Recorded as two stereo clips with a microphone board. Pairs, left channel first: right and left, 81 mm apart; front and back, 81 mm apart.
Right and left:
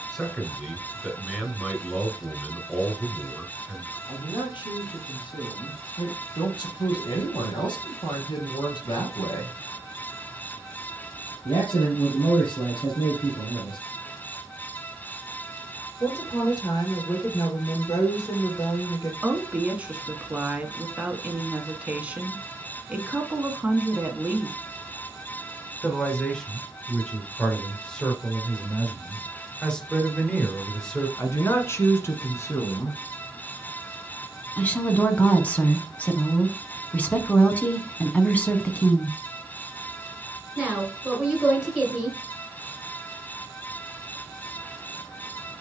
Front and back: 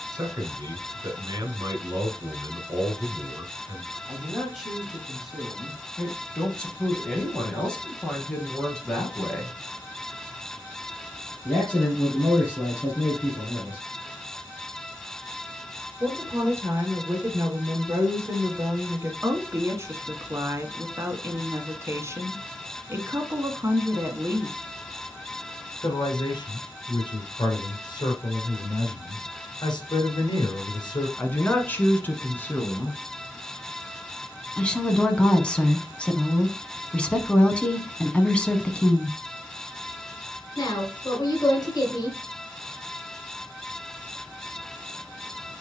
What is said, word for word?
Secondly, that man might love woman all the more, and I do not choose to consume. I don't suppose anyone else can find hidden worms that way. The accident with motor sleds has made people nervous. Once upon a time, a wicked nobleman rose in rebellion against... Oh, Beatrice replied, without any hesitation, a couple of hundred at least. Civilization, which is part of the circle of his imagining, has spread a veneer over the circle. I do not choose to consume. I shall adore God, sir, said Raoul, respect royalty, and ever serve the king. Now, what were you going to give me?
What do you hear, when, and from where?
0.1 s a man speaking: 175° right, 2 m
4.1 s a man speaking: 90° right, 3.5 m
6.0 s a man speaking: 80° right, 3 m
11.4 s a man speaking: 80° right, 2.5 m
16.0 s a woman speaking: 125° right, 2.5 m
19.2 s a woman speaking: 155° left, 1.3 m
25.8 s a man speaking: 10° right, 2 m
31.2 s a man speaking: 55° right, 1.4 m
34.6 s a woman speaking: 55° right, 1.0 m
40.6 s a woman speaking: straight ahead, 2 m